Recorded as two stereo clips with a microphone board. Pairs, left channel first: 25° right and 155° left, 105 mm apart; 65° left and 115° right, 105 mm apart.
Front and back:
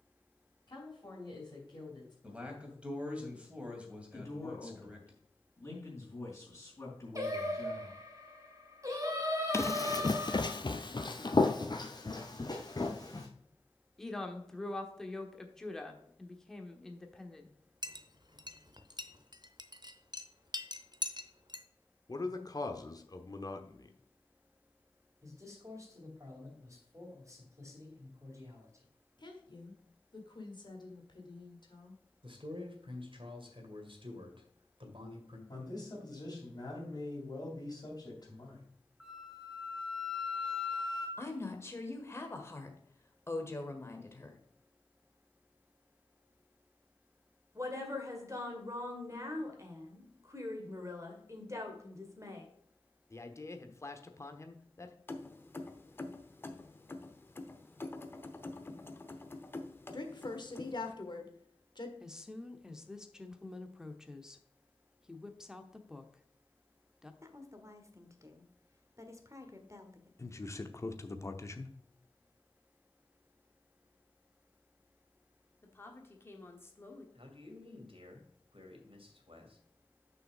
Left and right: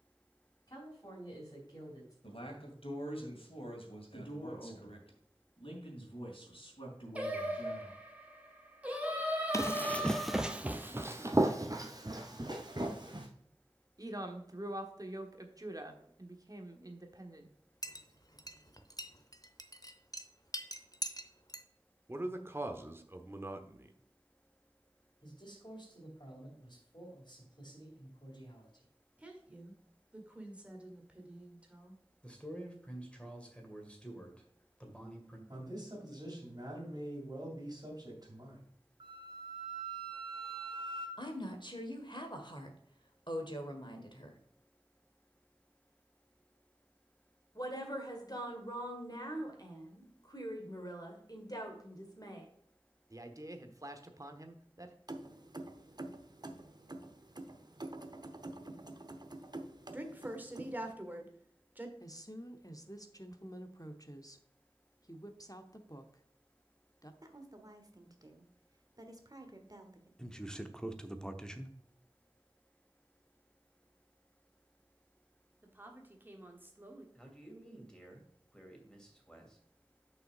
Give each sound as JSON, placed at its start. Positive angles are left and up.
{"t": 0.7, "sound": "a woman speaking", "azimuth_deg": 20, "distance_m": 3.5}
{"t": 2.2, "sound": "a man speaking", "azimuth_deg": 80, "distance_m": 2.5}
{"t": 4.1, "sound": "a man speaking", "azimuth_deg": 35, "distance_m": 4.5}
{"t": 7.2, "sound": "singing", "azimuth_deg": 180, "distance_m": 1.6}
{"t": 9.5, "sound": "running footsteps", "azimuth_deg": 25, "distance_m": 0.6}
{"t": 14.0, "sound": "a woman speaking", "azimuth_deg": -105, "distance_m": 1.2}
{"t": 17.8, "sound": "a clink", "azimuth_deg": 115, "distance_m": 0.7}
{"t": 22.1, "sound": "a man speaking", "azimuth_deg": -55, "distance_m": 1.0}
{"t": 25.2, "sound": "a man speaking", "azimuth_deg": 105, "distance_m": 2.5}
{"t": 29.2, "sound": "a woman speaking", "azimuth_deg": -40, "distance_m": 1.9}
{"t": 32.2, "sound": "a man speaking", "azimuth_deg": 145, "distance_m": 2.0}
{"t": 35.5, "sound": "a man speaking", "azimuth_deg": -65, "distance_m": 2.5}
{"t": 39.0, "sound": "a flute", "azimuth_deg": -115, "distance_m": 1.6}
{"t": 41.2, "sound": "a woman speaking", "azimuth_deg": 40, "distance_m": 1.5}
{"t": 47.5, "sound": "a woman speaking", "azimuth_deg": 105, "distance_m": 2.0}
{"t": 53.1, "sound": "a man speaking", "azimuth_deg": -70, "distance_m": 1.0}
{"t": 55.1, "sound": "keys jangling", "azimuth_deg": -85, "distance_m": 0.8}
{"t": 59.9, "sound": "a woman speaking", "azimuth_deg": -45, "distance_m": 1.3}
{"t": 62.0, "sound": "a woman speaking", "azimuth_deg": 80, "distance_m": 0.8}
{"t": 67.2, "sound": "a woman speaking", "azimuth_deg": -150, "distance_m": 1.3}
{"t": 70.2, "sound": "a man speaking", "azimuth_deg": -10, "distance_m": 0.8}
{"t": 75.6, "sound": "a woman speaking", "azimuth_deg": -65, "distance_m": 1.4}
{"t": 77.2, "sound": "a man speaking", "azimuth_deg": 150, "distance_m": 2.5}